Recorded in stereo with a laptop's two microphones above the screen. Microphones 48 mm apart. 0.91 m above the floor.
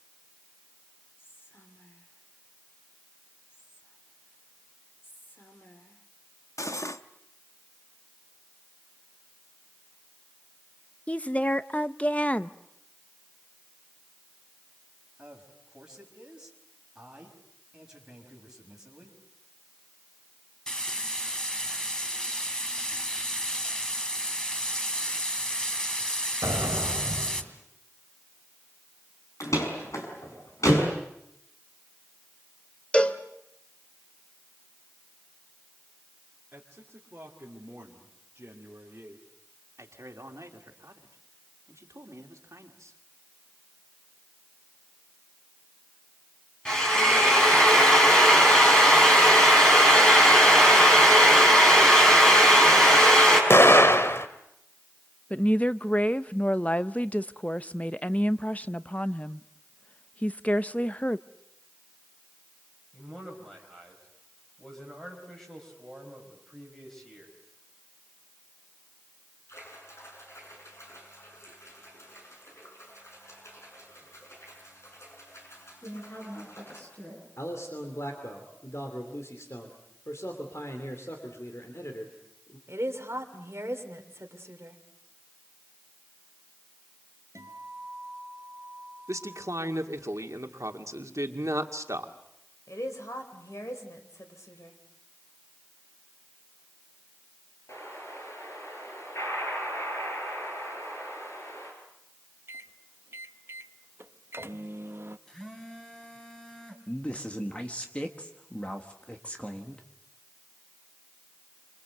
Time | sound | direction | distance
1.2 | whispering | 45° left (ahead or behind) | 3.5 m
6.6 | cutlery clinking | 85° left | 0.9 m
11.1 | a woman speaking | 25° left (ahead or behind) | 0.8 m
15.2 | a man speaking | 15° right (ahead or behind) | 5 m
20.7 | frying | 15° left (ahead or behind) | 2.5 m
26.4 | an explosion | 70° right (ahead or behind) | 3.5 m
29.4 | a door slam | 80° left | 6 m
32.9 | a cowbell | 25° left (ahead or behind) | 1.7 m
36.5 | a man speaking | 40° right (ahead or behind) | 3 m
39.8 | a man speaking | 70° right (ahead or behind) | 3 m
46.6 | a drill | 15° left (ahead or behind) | 5.5 m
53.5 | an explosion | 55° left (ahead or behind) | 1.2 m
55.3 | a woman speaking | 30° left (ahead or behind) | 0.8 m
62.9 | a man speaking | 5° left (ahead or behind) | 5 m
69.5 | a splash | 65° left (ahead or behind) | 7 m
75.8 | a woman speaking | 40° left (ahead or behind) | 10 m
77.4 | a man speaking | 60° left (ahead or behind) | 3 m
82.7 | a woman speaking | 55° right (ahead or behind) | 2.5 m
87.3 | a guitar | 70° right (ahead or behind) | 4 m
89.1 | a man speaking | 80° right | 2 m
92.7 | a woman speaking | 80° left | 4 m
97.7 | an explosion | 60° left (ahead or behind) | 5.5 m
102.5 | a microwave | 50° right (ahead or behind) | 1.0 m
105.3 | a phone buzzing | 15° left (ahead or behind) | 3 m
106.9 | a man speaking | 20° left (ahead or behind) | 1.5 m